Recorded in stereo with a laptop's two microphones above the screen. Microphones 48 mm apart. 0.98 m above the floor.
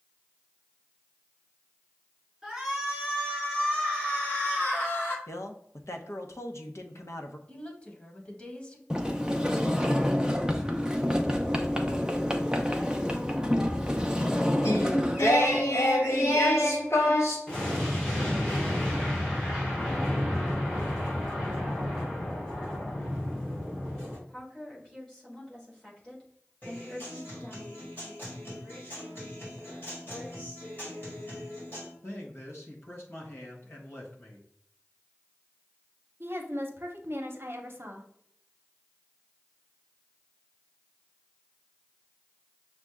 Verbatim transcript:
Bill, what that girl told you didn't come out of her. You looked at her with a dazed... They evidence post. Parker appeared somewhat less affected than the urgent to die. Saying this, he pressed my hand and left me. He has the most perfect manners I ever saw.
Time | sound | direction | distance
2.4 | a shout | centre (ahead or behind) | 1.9 m
5.3 | a man speaking | 70° left (ahead or behind) | 0.7 m
7.5 | a woman speaking | 25° left (ahead or behind) | 1.4 m
8.9 | a sliding door | 15° right (ahead or behind) | 0.6 m
14.6 | singing | 70° left (ahead or behind) | 1.1 m
17.5 | an explosion | 15° left (ahead or behind) | 1.5 m
24.3 | a woman speaking | 20° left (ahead or behind) | 1.9 m
26.6 | a guitar | 45° left (ahead or behind) | 2 m
32.0 | a man speaking | 55° left (ahead or behind) | 1.5 m
36.2 | a woman speaking | 50° right (ahead or behind) | 0.9 m